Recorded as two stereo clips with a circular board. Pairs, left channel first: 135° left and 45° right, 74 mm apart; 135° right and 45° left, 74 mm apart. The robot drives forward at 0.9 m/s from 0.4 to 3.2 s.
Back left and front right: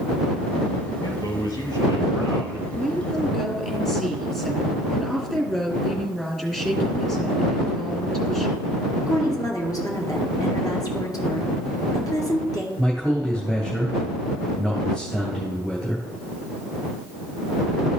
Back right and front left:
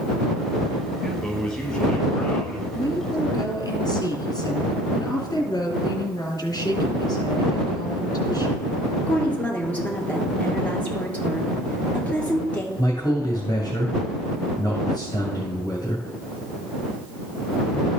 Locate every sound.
1.0 s a man speaking: 140° left, 2.5 m; by 2.6 s 155° left, 3.5 m
2.8 s a woman speaking: 135° right, 2.5 m; by 8.6 s 140° right, 2.5 m
9.1 s a woman speaking: 155° left, 3 m
12.8 s a man speaking: 145° right, 2.5 m